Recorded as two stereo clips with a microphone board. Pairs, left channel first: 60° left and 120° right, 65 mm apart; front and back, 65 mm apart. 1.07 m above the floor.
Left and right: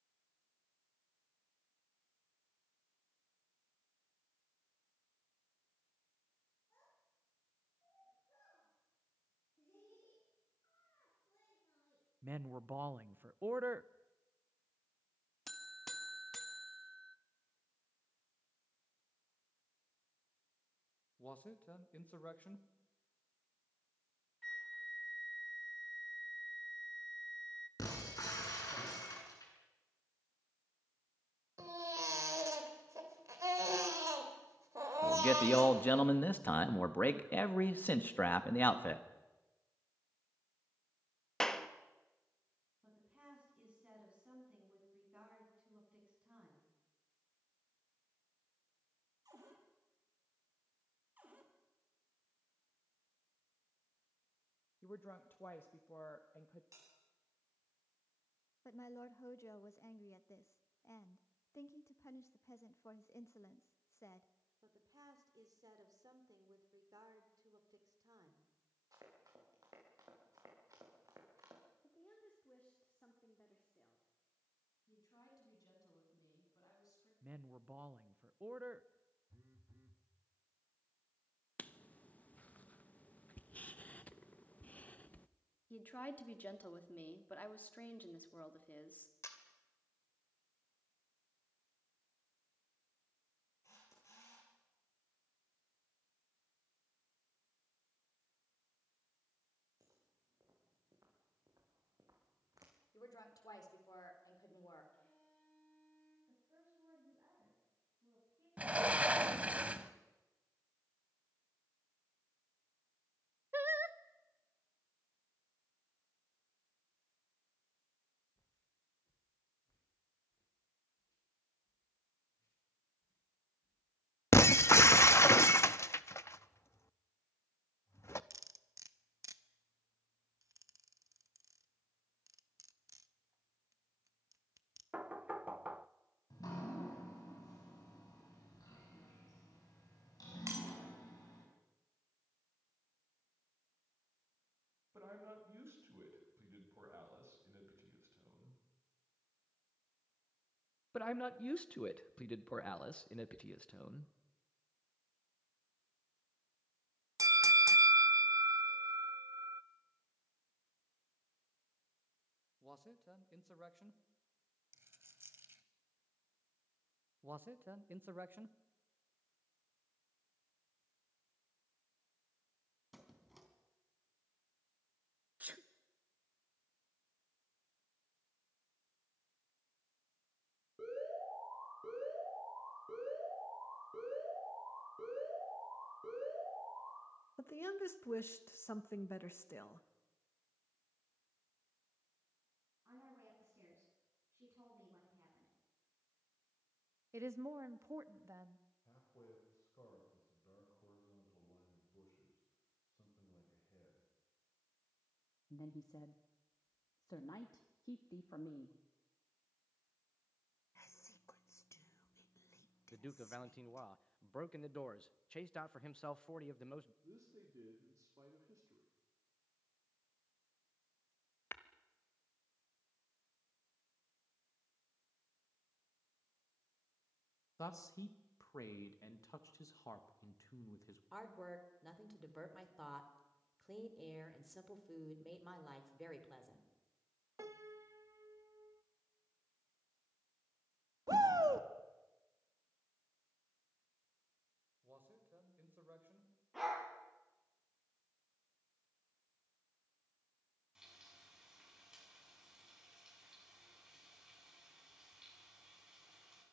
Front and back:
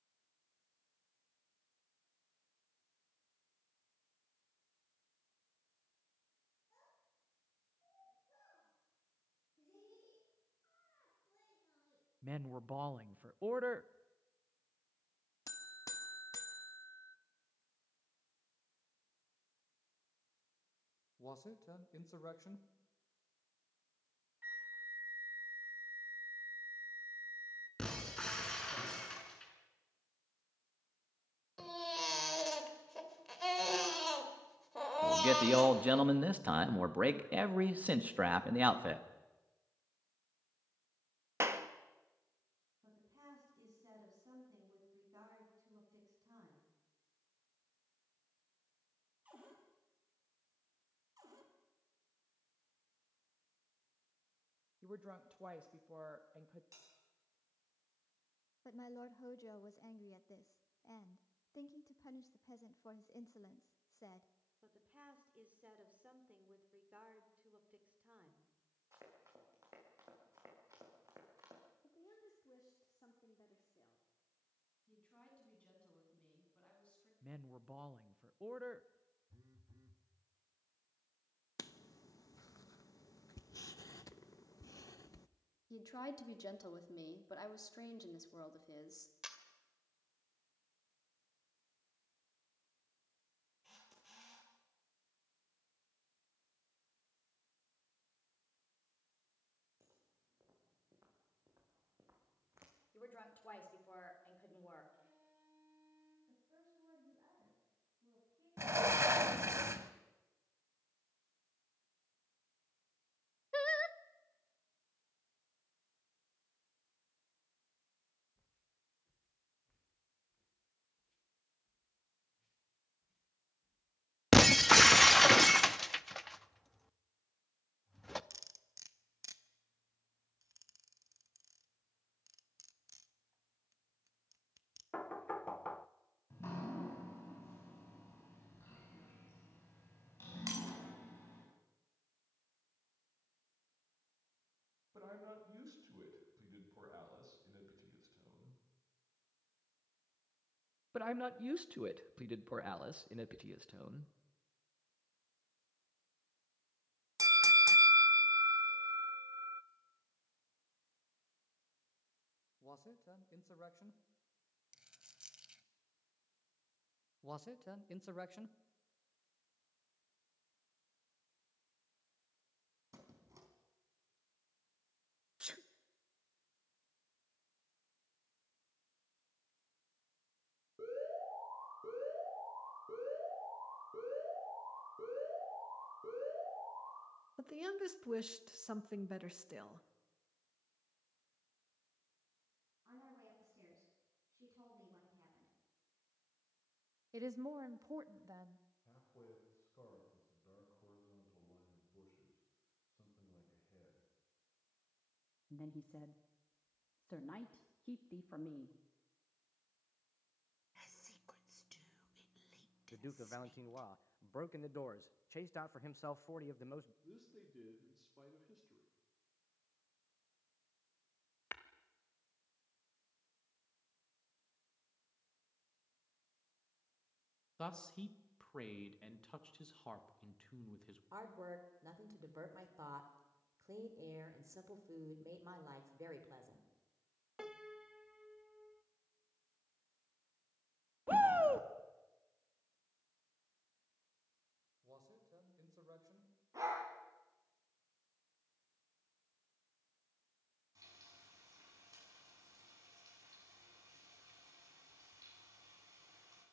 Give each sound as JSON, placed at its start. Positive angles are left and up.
{"t": 6.7, "sound": "a child speaking", "azimuth_deg": 20, "distance_m": 9.5}
{"t": 12.2, "sound": "a man speaking", "azimuth_deg": -140, "distance_m": 0.5}
{"t": 15.5, "sound": "a buzzer", "azimuth_deg": -25, "distance_m": 1.2}
{"t": 21.2, "sound": "a man speaking", "azimuth_deg": 0, "distance_m": 1.5}
{"t": 24.4, "sound": "a flute", "azimuth_deg": 135, "distance_m": 0.8}
{"t": 27.8, "sound": "breaking glass", "azimuth_deg": 75, "distance_m": 6.0}
{"t": 31.6, "sound": "a baby crying", "azimuth_deg": -90, "distance_m": 3.0}
{"t": 35.0, "sound": "a man speaking", "azimuth_deg": 115, "distance_m": 1.4}
{"t": 41.4, "sound": "a clap", "azimuth_deg": 140, "distance_m": 1.5}
{"t": 42.8, "sound": "a woman speaking", "azimuth_deg": 170, "distance_m": 9.5}
{"t": 49.2, "sound": "a cupboard door", "azimuth_deg": -115, "distance_m": 9.5}
{"t": 51.2, "sound": "a cupboard door", "azimuth_deg": 175, "distance_m": 3.0}
{"t": 54.8, "sound": "a woman speaking", "azimuth_deg": 110, "distance_m": 1.2}
{"t": 56.7, "sound": "a bell", "azimuth_deg": -155, "distance_m": 8.5}
{"t": 58.6, "sound": "a woman speaking", "azimuth_deg": 20, "distance_m": 0.9}
{"t": 64.6, "sound": "a woman speaking", "azimuth_deg": -115, "distance_m": 3.0}
{"t": 68.9, "sound": "running footsteps", "azimuth_deg": -140, "distance_m": 6.0}
{"t": 71.8, "sound": "a woman speaking", "azimuth_deg": -5, "distance_m": 3.0}
{"t": 74.9, "sound": "a woman speaking", "azimuth_deg": 70, "distance_m": 9.5}
{"t": 77.2, "sound": "a man speaking", "azimuth_deg": -125, "distance_m": 0.6}
{"t": 79.3, "sound": "a phone buzzing", "azimuth_deg": -170, "distance_m": 1.8}
{"t": 81.6, "sound": "writing", "azimuth_deg": 0, "distance_m": 0.6}
{"t": 85.7, "sound": "a woman speaking", "azimuth_deg": 0, "distance_m": 2.0}
{"t": 89.2, "sound": "a camera shutter", "azimuth_deg": 100, "distance_m": 2.5}
{"t": 93.6, "sound": "a camera shutter", "azimuth_deg": 95, "distance_m": 10.0}
{"t": 99.8, "sound": "footsteps", "azimuth_deg": -145, "distance_m": 8.0}
{"t": 102.9, "sound": "a woman speaking", "azimuth_deg": 60, "distance_m": 4.0}
{"t": 104.9, "sound": "a violin", "azimuth_deg": 125, "distance_m": 7.5}
{"t": 106.3, "sound": "a woman speaking", "azimuth_deg": -165, "distance_m": 8.0}
{"t": 108.6, "sound": "a sliding door", "azimuth_deg": 180, "distance_m": 1.2}
{"t": 113.5, "sound": "singing", "azimuth_deg": -70, "distance_m": 0.6}
{"t": 118.4, "sound": "footsteps", "azimuth_deg": 55, "distance_m": 4.0}
{"t": 124.3, "sound": "breaking glass", "azimuth_deg": 85, "distance_m": 0.6}
{"t": 128.3, "sound": "cutlery clinking", "azimuth_deg": -150, "distance_m": 0.8}
{"t": 134.9, "sound": "knocking", "azimuth_deg": -60, "distance_m": 0.6}
{"t": 136.3, "sound": "dripping", "azimuth_deg": 45, "distance_m": 6.0}
{"t": 140.5, "sound": "breaking glass", "azimuth_deg": -155, "distance_m": 4.0}
{"t": 144.9, "sound": "a man speaking", "azimuth_deg": -165, "distance_m": 6.0}
{"t": 150.9, "sound": "a man speaking", "azimuth_deg": 120, "distance_m": 0.9}
{"t": 157.2, "sound": "a bell", "azimuth_deg": -150, "distance_m": 0.5}
{"t": 162.6, "sound": "a man speaking", "azimuth_deg": -30, "distance_m": 1.5}
{"t": 164.7, "sound": "a dropped coin", "azimuth_deg": -110, "distance_m": 1.1}
{"t": 167.2, "sound": "a man speaking", "azimuth_deg": -95, "distance_m": 0.8}
{"t": 172.9, "sound": "a squeak", "azimuth_deg": 150, "distance_m": 3.5}
{"t": 175.4, "sound": "a sneeze", "azimuth_deg": -125, "distance_m": 0.7}
{"t": 180.8, "sound": "an alarm", "azimuth_deg": 155, "distance_m": 9.5}
{"t": 187.4, "sound": "a woman speaking", "azimuth_deg": 105, "distance_m": 1.2}
{"t": 192.8, "sound": "a woman speaking", "azimuth_deg": -165, "distance_m": 10.0}
{"t": 197.1, "sound": "a woman speaking", "azimuth_deg": -160, "distance_m": 1.2}
{"t": 198.8, "sound": "a man speaking", "azimuth_deg": 35, "distance_m": 5.0}
{"t": 205.5, "sound": "a woman speaking", "azimuth_deg": 60, "distance_m": 1.3}
{"t": 210.8, "sound": "whispering", "azimuth_deg": 90, "distance_m": 0.7}
{"t": 212.9, "sound": "a man speaking", "azimuth_deg": -10, "distance_m": 0.5}
{"t": 217.0, "sound": "a man speaking", "azimuth_deg": -95, "distance_m": 3.0}
{"t": 221.5, "sound": "tapping", "azimuth_deg": 30, "distance_m": 1.0}
{"t": 227.6, "sound": "a man speaking", "azimuth_deg": 75, "distance_m": 1.5}
{"t": 231.1, "sound": "a woman speaking", "azimuth_deg": 150, "distance_m": 3.5}
{"t": 237.4, "sound": "a piano", "azimuth_deg": -100, "distance_m": 0.7}
{"t": 241.1, "sound": "a shout", "azimuth_deg": -120, "distance_m": 1.7}
{"t": 244.8, "sound": "a man speaking", "azimuth_deg": 180, "distance_m": 4.0}
{"t": 246.5, "sound": "a dog barking", "azimuth_deg": 155, "distance_m": 9.5}
{"t": 250.8, "sound": "frying", "azimuth_deg": 160, "distance_m": 8.5}